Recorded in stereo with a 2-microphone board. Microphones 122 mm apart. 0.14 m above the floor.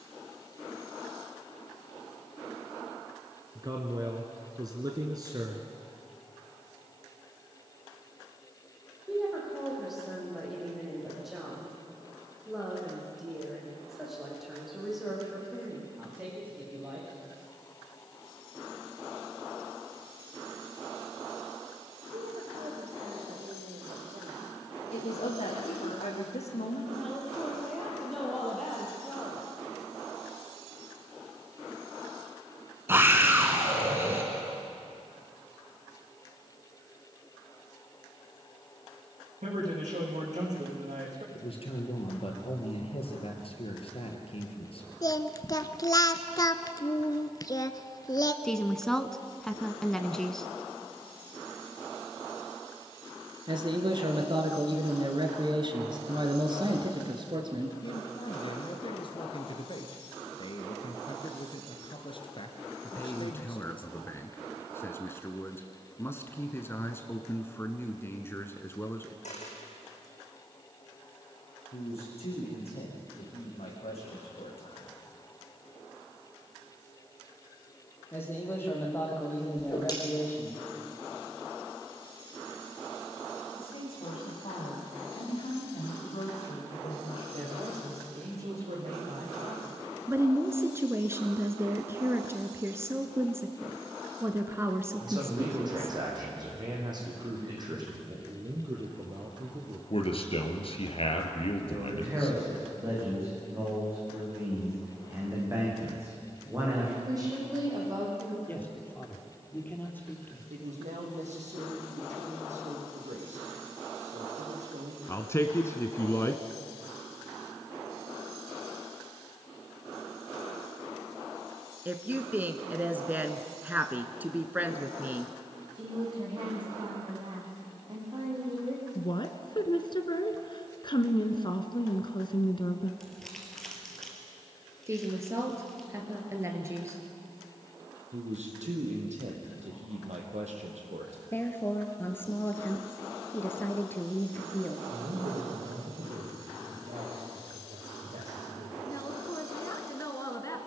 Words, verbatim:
Gunwale was looking astern. He never called her son by any name but John. Love and dear and such like terms were reserved for Fanny. I'll take it if you like. He never called her son by any name but John. It was of that paper I read this moment when I left George way out to know all about his trouble. Pemberton is showing more jump for them than I expected. It was turned on, but only a hiss of atmospheric static came from the source. Season with salt, pepper, and lemon juice. As the English are methodical even in their recreations, and are the most scientific of sportsmen. Young Flanagan, there is nothing to debate. They are confronted with an accomplished fact. The paying teller of a bank, says Mister Woods, must keep his eyes open for new dangers as well as... Who's too content to heed my questions for a time. As the English are methodical even in their recreations. The saints were to follow, mankind and the birds were forbidden. Their voices, angels were made by God. But in no situation does their character appear so whimsical, or their power so conspicuous. In some legal transactions, a man has to prove interest were the stones he had real diamonds. Tales, legends, gold, ravines, and embankments. One after. We should lead above you. Yes, Father. You cannot speak. It is now necessary to determine the state of the race. So I'll take it if you like. If you think it has been happy to be friends with me. She moved her hands across her lap and finally listened. What? Said Mister Bird, coming in softly and closing the doorbell. Season with salt, pepper, and lemon juice. Who was too intent to heed my questions for it. Therefore, on small attempts, he decided to leave the field. Now, of course, I ought to know all about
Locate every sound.
3.5 s a man speaking: 35° right (ahead or behind), 1.6 m
9.1 s a woman speaking: centre (ahead or behind), 7.5 m
16.0 s a man speaking: 15° right (ahead or behind), 7.5 m
22.1 s a woman speaking: 70° right (ahead or behind), 5 m
24.9 s a woman speaking: 65° left (ahead or behind), 5.5 m
26.9 s a woman speaking: 5° left (ahead or behind), 4.5 m
32.9 s a scream: 20° right (ahead or behind), 1.5 m
39.4 s a man speaking: 75° right (ahead or behind), 7 m
41.3 s a man speaking: 55° left (ahead or behind), 3.5 m
45.0 s singing: 30° left (ahead or behind), 0.7 m
48.4 s a woman speaking: 5° left (ahead or behind), 1.1 m
53.5 s a man speaking: 40° right (ahead or behind), 2.5 m
57.8 s a man speaking: 45° left (ahead or behind), 2.5 m
62.8 s a man speaking: 20° left (ahead or behind), 1.5 m
69.2 s a dropped coin: 80° left, 4.5 m
71.7 s a man speaking: 55° left (ahead or behind), 8 m
78.1 s a man speaking: 20° left (ahead or behind), 5.5 m
79.6 s a whoosh: 35° left (ahead or behind), 5 m
83.5 s a woman speaking: 50° left (ahead or behind), 10 m
87.3 s a man speaking: 60° right (ahead or behind), 8 m
90.1 s a woman speaking: 20° right (ahead or behind), 1.5 m
95.0 s a man speaking: 35° right (ahead or behind), 7 m
98.2 s a man speaking: 40° right (ahead or behind), 3.5 m
99.9 s a man speaking: 50° left (ahead or behind), 2.5 m
101.7 s a man speaking: 25° right (ahead or behind), 9.5 m
107.0 s a woman speaking: 30° right (ahead or behind), 7.5 m
108.5 s a man speaking: 15° left (ahead or behind), 3.5 m
110.5 s a man speaking: 75° right (ahead or behind), 5 m
115.1 s a man speaking: 25° left (ahead or behind), 1.1 m
121.8 s a woman speaking: 15° right (ahead or behind), 1.3 m
125.8 s a woman speaking: 40° right (ahead or behind), 6 m
128.9 s a woman speaking: 40° left (ahead or behind), 1.5 m
133.0 s crumpling: 5° left (ahead or behind), 3.5 m
134.9 s a woman speaking: 25° right (ahead or behind), 3 m
138.1 s a man speaking: 75° right (ahead or behind), 3.5 m
141.3 s a woman speaking: 20° left (ahead or behind), 2.5 m
144.9 s a man speaking: 75° right (ahead or behind), 7 m
148.8 s a woman speaking: 30° left (ahead or behind), 1.9 m